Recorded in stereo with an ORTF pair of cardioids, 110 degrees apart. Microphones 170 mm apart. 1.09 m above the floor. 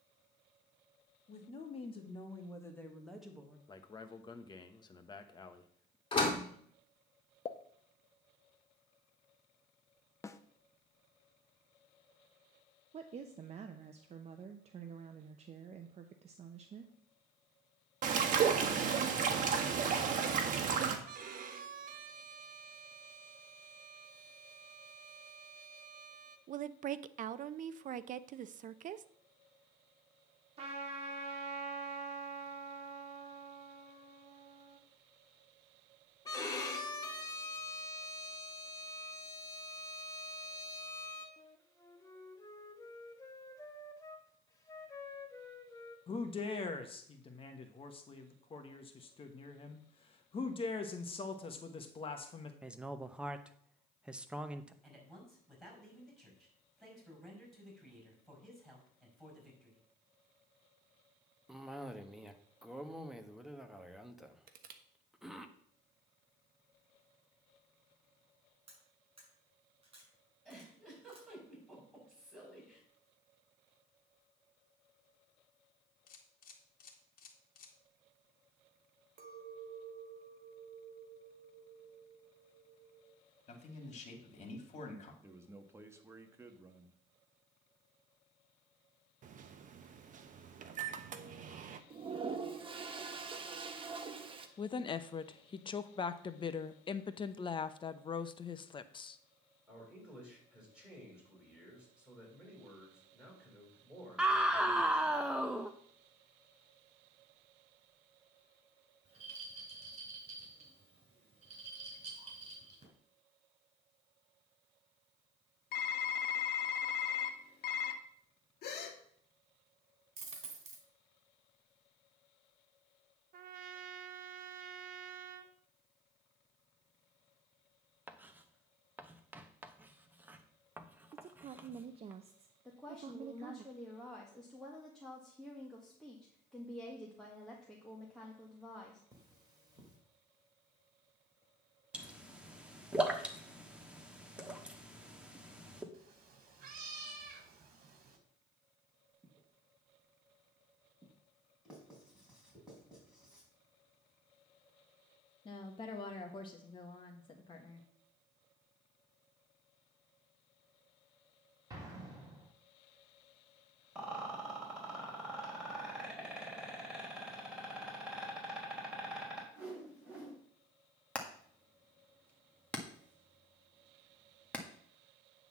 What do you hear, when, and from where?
1.3 s a woman speaking: 45° left, 2.5 m; by 3.6 s 15° right, 1.6 m
3.7 s a man speaking: 25° left, 1.1 m
6.1 s a door slam: 30° left, 2.5 m
7.5 s a pop: 40° left, 0.8 m
10.2 s a snare drum: 15° left, 0.6 m
12.9 s a woman speaking: 40° right, 0.8 m
18.0 s a bird: 50° right, 1.5 m
21.1 s a violin: 55° right, 1.0 m
26.5 s a woman speaking: 50° right, 0.5 m
30.6 s a trumpet: 40° right, 2.5 m
36.2 s a violin: 20° left, 1.5 m
41.4 s a flute: 20° left, 1.4 m
46.1 s a man speaking: 35° left, 1.2 m
52.6 s a man speaking: 5° right, 0.9 m
54.8 s a man speaking: straight ahead, 5.5 m
61.5 s a cough: straight ahead, 1.2 m
64.5 s crushing: 65° right, 1.1 m
68.7 s cutlery clinking: 30° right, 6.5 m
70.5 s a giggle: 5° right, 6 m
76.1 s a camera shutter: 55° left, 2 m
79.2 s a clink: 55° right, 1.9 m
83.5 s a man speaking: 45° left, 2.5 m
85.2 s a man speaking: 15° right, 1.4 m
89.2 s a microwave: 50° right, 0.9 m
91.9 s a toilet flushing: 30° right, 1.1 m
94.6 s a woman speaking: 30° left, 0.7 m
99.7 s a man speaking: 5° right, 5.5 m
104.2 s a scream: 5° right, 0.6 m
109.0 s a rattle: 35° right, 4.5 m
115.7 s typing on a keyboard: 70° left, 1.0 m
118.6 s a gasp: 70° left, 1.5 m
120.2 s a dropped coin: 45° right, 2.5 m
123.3 s a trumpet: 55° right, 0.9 m
128.1 s writing: 10° right, 0.9 m
131.1 s a woman speaking: 40° right, 0.6 m
132.7 s a woman speaking: 5° left, 1.7 m
139.1 s cutlery clinking: 25° right, 2.5 m
141.9 s a pop: 5° right, 1.3 m
145.9 s a cat meowing: 65° right, 2 m
149.2 s footsteps: 10° right, 4.5 m
151.7 s writing: 5° right, 4 m
155.4 s a woman speaking: 30° left, 1.2 m
161.7 s an explosion: 20° right, 3 m
163.9 s a rattle: 5° right, 4 m
169.6 s a whoosh: 10° right, 5 m
171.2 s hammering: 10° left, 1.7 m